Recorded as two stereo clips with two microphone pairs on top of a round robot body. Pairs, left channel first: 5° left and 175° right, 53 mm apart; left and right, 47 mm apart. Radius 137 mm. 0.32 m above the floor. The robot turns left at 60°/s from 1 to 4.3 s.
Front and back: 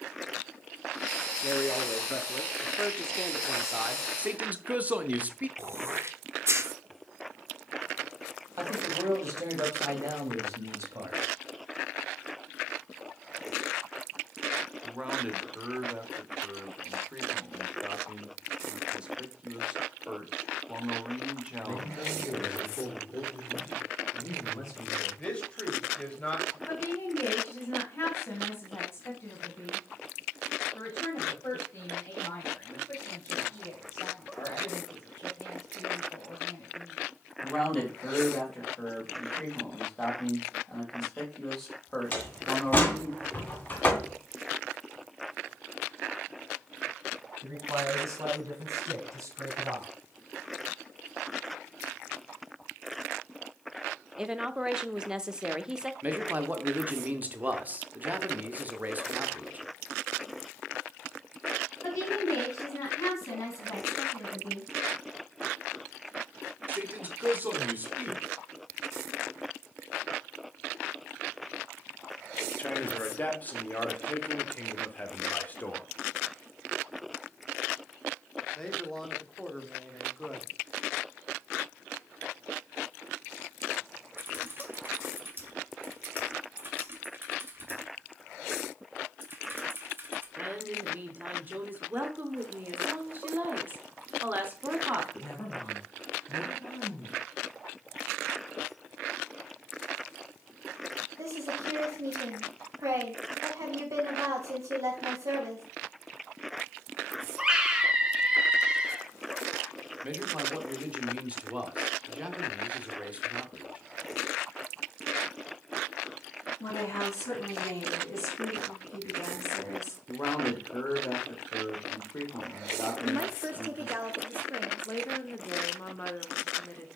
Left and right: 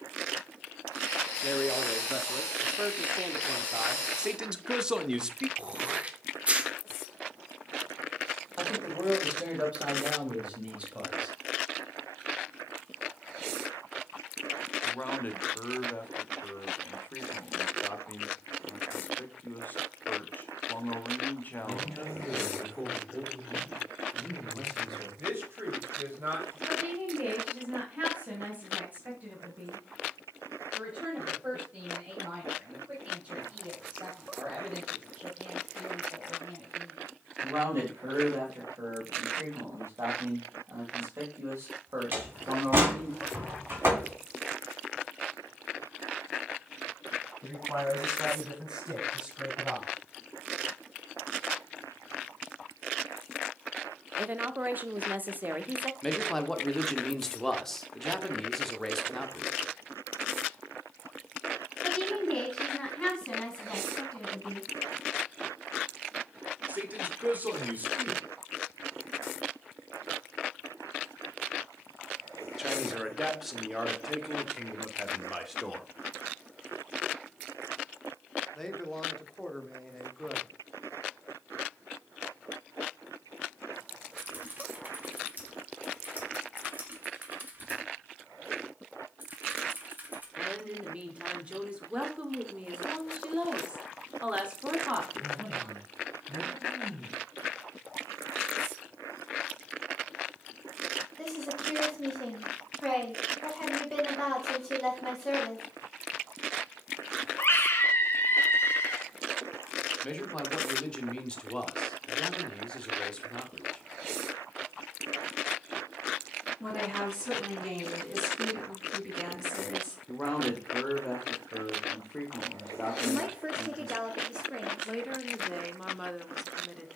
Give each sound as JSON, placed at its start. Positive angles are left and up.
{"t": 1.4, "sound": "a man speaking", "azimuth_deg": 40, "distance_m": 1.1}
{"t": 4.2, "sound": "a man speaking", "azimuth_deg": -145, "distance_m": 0.9}
{"t": 5.6, "sound": "throat clearing", "azimuth_deg": -150, "distance_m": 0.8}
{"t": 8.6, "sound": "a man speaking", "azimuth_deg": -155, "distance_m": 2.5}
{"t": 14.8, "sound": "a man speaking", "azimuth_deg": 115, "distance_m": 1.5}
{"t": 21.6, "sound": "a man speaking", "azimuth_deg": 10, "distance_m": 4.5}
{"t": 25.2, "sound": "a man speaking", "azimuth_deg": -65, "distance_m": 3.0}
{"t": 26.7, "sound": "a woman speaking", "azimuth_deg": -40, "distance_m": 2.5}
{"t": 30.7, "sound": "a woman speaking", "azimuth_deg": -35, "distance_m": 3.0}
{"t": 37.4, "sound": "a man speaking", "azimuth_deg": -60, "distance_m": 2.5}
{"t": 42.1, "sound": "a door slam", "azimuth_deg": -50, "distance_m": 3.0}
{"t": 47.4, "sound": "a man speaking", "azimuth_deg": -165, "distance_m": 3.5}
{"t": 54.2, "sound": "a woman speaking", "azimuth_deg": -105, "distance_m": 1.0}
{"t": 56.0, "sound": "a man speaking", "azimuth_deg": 155, "distance_m": 1.3}
{"t": 61.8, "sound": "a woman speaking", "azimuth_deg": 20, "distance_m": 4.5}
{"t": 66.7, "sound": "a man speaking", "azimuth_deg": -135, "distance_m": 1.6}
{"t": 72.6, "sound": "a man speaking", "azimuth_deg": -5, "distance_m": 1.6}
{"t": 78.5, "sound": "a man speaking", "azimuth_deg": 45, "distance_m": 1.5}
{"t": 84.2, "sound": "typing on a keyboard", "azimuth_deg": -135, "distance_m": 2.0}
{"t": 90.4, "sound": "a woman speaking", "azimuth_deg": -145, "distance_m": 1.7}
{"t": 95.1, "sound": "a woman speaking", "azimuth_deg": -20, "distance_m": 4.5}
{"t": 101.2, "sound": "a woman speaking", "azimuth_deg": 170, "distance_m": 2.5}
{"t": 107.4, "sound": "a scream", "azimuth_deg": 105, "distance_m": 1.9}
{"t": 110.0, "sound": "a man speaking", "azimuth_deg": 130, "distance_m": 1.6}
{"t": 116.6, "sound": "a woman speaking", "azimuth_deg": -10, "distance_m": 4.0}
{"t": 120.1, "sound": "a man speaking", "azimuth_deg": 25, "distance_m": 1.5}
{"t": 123.0, "sound": "a woman speaking", "azimuth_deg": -150, "distance_m": 0.9}
{"t": 124.8, "sound": "a woman speaking", "azimuth_deg": 0, "distance_m": 1.2}